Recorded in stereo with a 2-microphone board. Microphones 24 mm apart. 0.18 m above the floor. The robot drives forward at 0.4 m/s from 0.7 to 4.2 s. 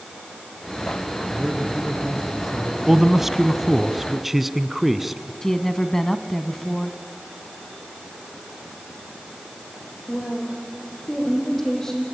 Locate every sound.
1.3 s a man speaking: 5° right (ahead or behind), 3 m; by 3.1 s 10° right (ahead or behind), 2 m
2.9 s a man speaking: 15° right (ahead or behind), 1.0 m; by 5.3 s 10° right (ahead or behind), 1.3 m
5.4 s a woman speaking: 15° left (ahead or behind), 1.3 m
10.1 s a woman speaking: 25° left (ahead or behind), 7.5 m